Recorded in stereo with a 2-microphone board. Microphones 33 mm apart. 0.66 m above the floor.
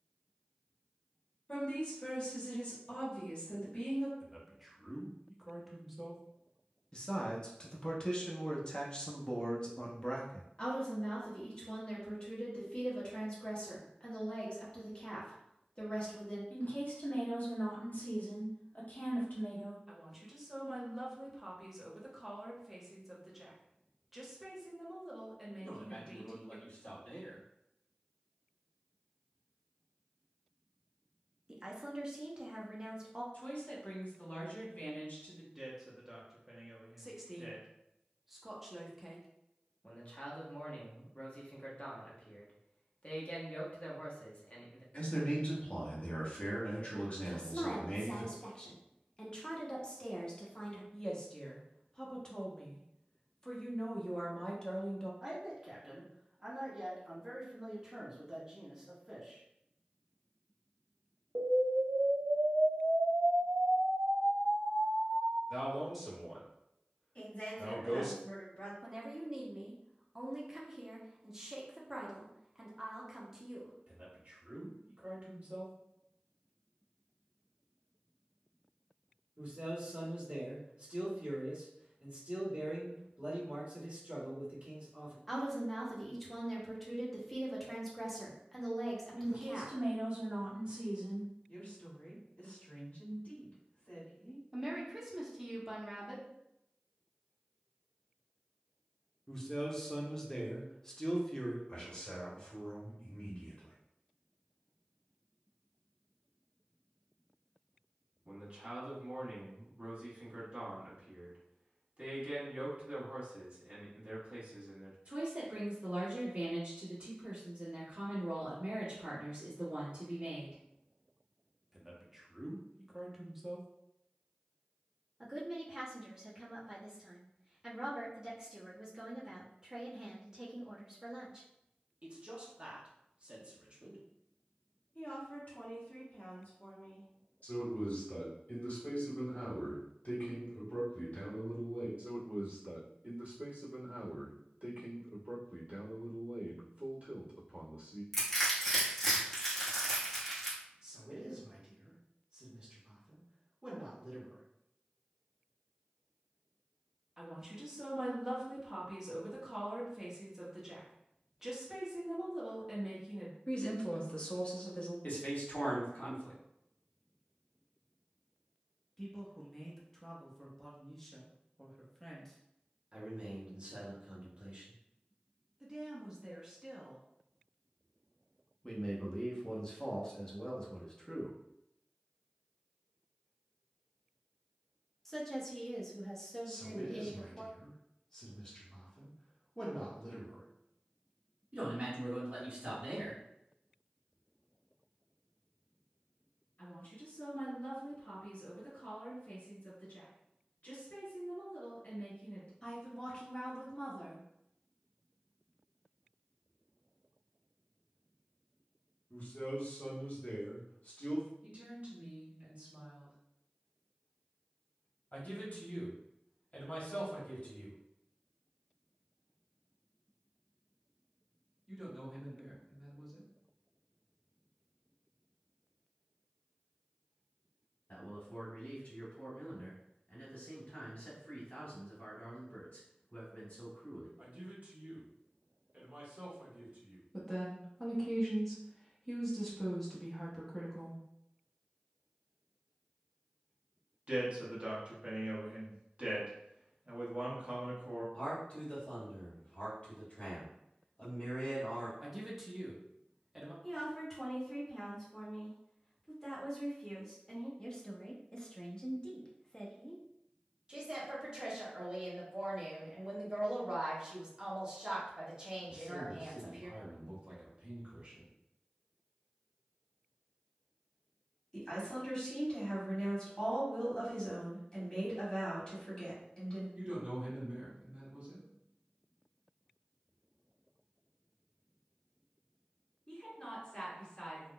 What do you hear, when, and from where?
1.5 s a woman speaking: 40° left (ahead or behind), 0.9 m
4.2 s a man speaking: 5° right (ahead or behind), 0.6 m
6.9 s a man speaking: 25° left (ahead or behind), 0.5 m
10.6 s a woman speaking: 30° left (ahead or behind), 1.1 m
16.5 s a woman speaking: 55° left (ahead or behind), 0.9 m
19.9 s a woman speaking: 5° right (ahead or behind), 0.8 m
25.6 s a man speaking: 45° left (ahead or behind), 1.5 m
31.5 s a woman speaking: 30° right (ahead or behind), 0.5 m
33.3 s a woman speaking: 55° left (ahead or behind), 1.2 m
35.5 s a man speaking: 10° right (ahead or behind), 0.5 m
37.0 s a woman speaking: 10° right (ahead or behind), 0.6 m
39.8 s a man speaking: 40° left (ahead or behind), 0.8 m
44.9 s a man speaking: 40° left (ahead or behind), 1.0 m
47.2 s a woman speaking: 25° left (ahead or behind), 0.7 m
50.9 s a woman speaking: 20° left (ahead or behind), 0.6 m
55.2 s a man speaking: 25° right (ahead or behind), 1.0 m
61.4 s an explosion: 70° right (ahead or behind), 0.6 m
65.5 s a man speaking: 5° right (ahead or behind), 1.1 m
67.2 s a woman speaking: 45° left (ahead or behind), 1.9 m
68.8 s a woman speaking: 15° right (ahead or behind), 0.6 m
73.9 s a man speaking: 55° right (ahead or behind), 1.5 m
79.4 s a man speaking: 55° right (ahead or behind), 1.5 m
85.3 s a woman speaking: centre (ahead or behind), 0.6 m
89.2 s a woman speaking: 50° right (ahead or behind), 0.9 m
91.5 s a woman speaking: 60° left (ahead or behind), 1.9 m
94.5 s a woman speaking: 10° right (ahead or behind), 0.8 m
99.3 s a man speaking: 15° left (ahead or behind), 0.6 m
101.7 s a man speaking: 35° left (ahead or behind), 1.9 m
108.2 s a man speaking: 50° right (ahead or behind), 1.5 m
115.0 s a woman speaking: 50° right (ahead or behind), 1.2 m
121.7 s a man speaking: 10° right (ahead or behind), 0.5 m
125.2 s a woman speaking: 25° right (ahead or behind), 1.0 m
132.0 s a man speaking: 40° right (ahead or behind), 0.7 m
134.9 s a woman speaking: 50° left (ahead or behind), 0.8 m
137.4 s a man speaking: 50° left (ahead or behind), 1.7 m
142.0 s a man speaking: 50° right (ahead or behind), 1.4 m
148.1 s crushing: 10° left (ahead or behind), 1.0 m
150.8 s a man speaking: 35° right (ahead or behind), 1.0 m
157.2 s a woman speaking: 20° right (ahead or behind), 1.0 m
163.5 s a woman speaking: 35° left (ahead or behind), 0.7 m
165.0 s a man speaking: 55° left (ahead or behind), 0.8 m
169.0 s a man speaking: 10° left (ahead or behind), 0.7 m
172.9 s a man speaking: 35° right (ahead or behind), 0.9 m
175.6 s a woman speaking: 20° right (ahead or behind), 0.5 m
178.6 s a man speaking: 20° left (ahead or behind), 0.6 m
185.1 s a woman speaking: 10° left (ahead or behind), 0.6 m
186.4 s a man speaking: 25° left (ahead or behind), 1.0 m
191.5 s a man speaking: 60° right (ahead or behind), 1.8 m
196.6 s a woman speaking: 70° left (ahead or behind), 1.9 m
202.6 s a woman speaking: 25° left (ahead or behind), 0.6 m
209.1 s a man speaking: 50° left (ahead or behind), 1.0 m
211.4 s a woman speaking: 60° right (ahead or behind), 1.5 m
215.1 s a man speaking: 50° left (ahead or behind), 1.0 m
221.7 s a man speaking: centre (ahead or behind), 1.2 m
227.9 s a man speaking: 60° left (ahead or behind), 1.8 m
234.2 s a man speaking: 60° right (ahead or behind), 1.2 m
237.1 s a woman speaking: 10° left (ahead or behind), 0.6 m
244.1 s a man speaking: 40° right (ahead or behind), 0.9 m
248.1 s a man speaking: 40° left (ahead or behind), 1.3 m
252.0 s a man speaking: 10° right (ahead or behind), 0.7 m
253.6 s a woman speaking: 5° left (ahead or behind), 1.1 m
257.6 s a woman speaking: 25° left (ahead or behind), 0.5 m
260.7 s a woman speaking: 30° right (ahead or behind), 1.0 m
265.7 s a man speaking: 50° right (ahead or behind), 1.4 m
271.5 s a woman speaking: 30° left (ahead or behind), 1.6 m
276.8 s a man speaking: 50° right (ahead or behind), 1.6 m
283.1 s a woman speaking: 35° left (ahead or behind), 1.4 m